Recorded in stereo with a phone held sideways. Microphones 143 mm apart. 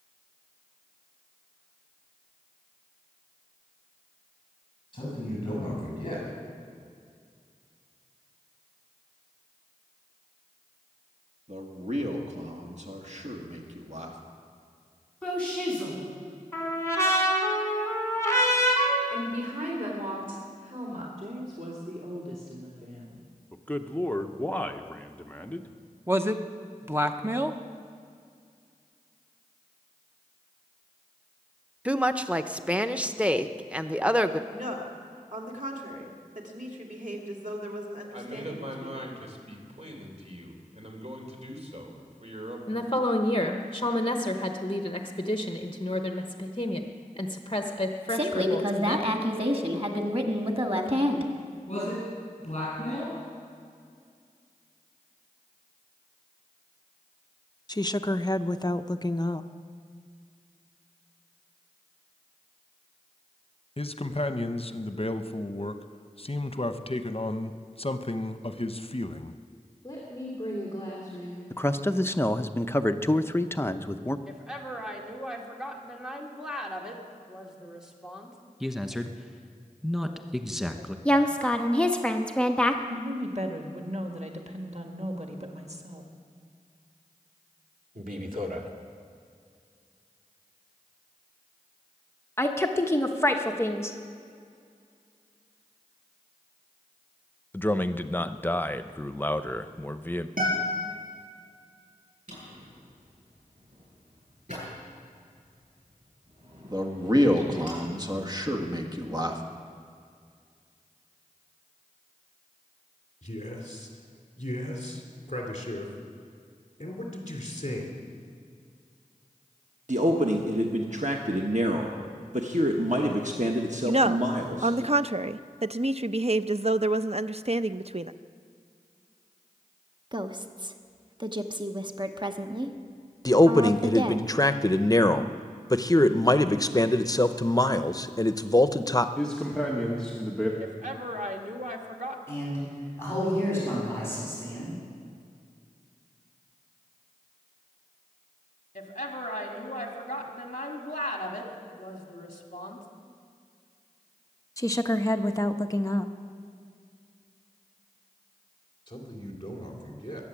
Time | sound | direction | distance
4.9 | a man speaking | 40° left (ahead or behind) | 6.5 m
11.5 | a man speaking | 55° right (ahead or behind) | 1.6 m
15.2 | a woman speaking | 10° left (ahead or behind) | 8 m
16.5 | a trumpet | 20° left (ahead or behind) | 3 m
19.1 | a woman speaking | 70° right (ahead or behind) | 4 m
21.2 | a woman speaking | 75° right (ahead or behind) | 2.5 m
23.5 | a man speaking | 10° left (ahead or behind) | 0.8 m
26.1 | a man speaking | 15° right (ahead or behind) | 0.9 m
31.9 | a woman speaking | 10° right (ahead or behind) | 0.6 m
34.5 | a woman speaking | 60° right (ahead or behind) | 2.5 m
38.1 | a man speaking | 50° right (ahead or behind) | 3 m
42.7 | a woman speaking | 35° left (ahead or behind) | 1.0 m
48.1 | a woman speaking | 40° right (ahead or behind) | 1.8 m
51.7 | a man speaking | 50° left (ahead or behind) | 8 m
57.7 | a woman speaking | 30° left (ahead or behind) | 0.6 m
63.8 | a man speaking | 40° left (ahead or behind) | 0.7 m
69.8 | a woman speaking | 25° left (ahead or behind) | 2.5 m
71.5 | a man speaking | 15° left (ahead or behind) | 0.6 m
74.3 | a woman speaking | 5° right (ahead or behind) | 2.5 m
78.6 | a man speaking | 5° right (ahead or behind) | 1.0 m
81.0 | a woman speaking | 5° left (ahead or behind) | 1.1 m
82.9 | a woman speaking | 50° right (ahead or behind) | 1.5 m
88.0 | a man speaking | 75° right (ahead or behind) | 2 m
92.4 | a woman speaking | 15° left (ahead or behind) | 1.1 m
97.5 | a man speaking | 15° left (ahead or behind) | 0.6 m
100.4 | a guitar | 75° right (ahead or behind) | 5 m
102.3 | a drawer | 55° right (ahead or behind) | 7.5 m
106.7 | a man speaking | 30° right (ahead or behind) | 1.6 m
113.2 | a man speaking | 55° left (ahead or behind) | 3 m
119.9 | a man speaking | 60° right (ahead or behind) | 1.1 m
123.8 | a woman speaking | 45° right (ahead or behind) | 0.5 m
130.1 | a woman speaking | 35° right (ahead or behind) | 1.0 m
133.2 | a man speaking | 25° left (ahead or behind) | 0.6 m
139.2 | a man speaking | 5° left (ahead or behind) | 1.4 m
140.6 | a woman speaking | 60° right (ahead or behind) | 1.7 m
142.3 | a man speaking | 15° left (ahead or behind) | 6.5 m
148.8 | a woman speaking | 55° left (ahead or behind) | 1.8 m
154.6 | a woman speaking | 20° left (ahead or behind) | 0.8 m
158.9 | a man speaking | 35° left (ahead or behind) | 3 m